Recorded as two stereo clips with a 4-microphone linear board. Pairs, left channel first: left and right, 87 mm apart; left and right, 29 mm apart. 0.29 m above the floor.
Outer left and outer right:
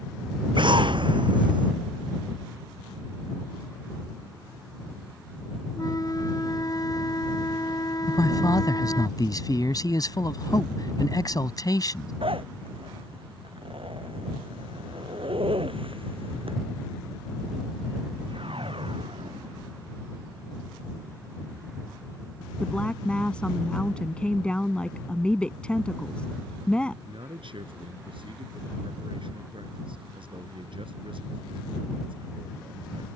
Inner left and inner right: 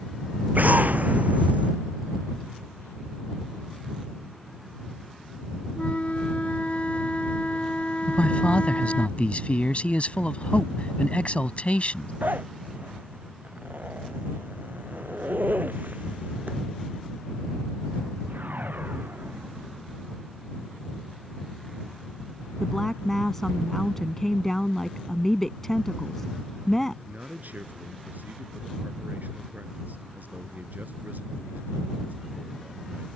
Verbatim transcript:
My father has not these fears. He is full of hope and exultation. The black mass on the mountain came down like amoebic tentacles. Met. Nodded cheerfully and proceeded with the preparation of breakfast, as though he had just risen from the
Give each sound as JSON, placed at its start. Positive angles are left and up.
{"t": 0.6, "sound": "an explosion", "side_deg": -65}
{"t": 5.8, "sound": "a flute", "side_deg": 45}
{"t": 8.1, "sound": "a man speaking", "side_deg": 45}
{"t": 12.2, "sound": "a zipper", "side_deg": -90}
{"t": 18.3, "sound": "a whoosh", "side_deg": -85}
{"t": 22.6, "sound": "a woman speaking", "side_deg": 10}
{"t": 27.1, "sound": "a man speaking", "side_deg": -75}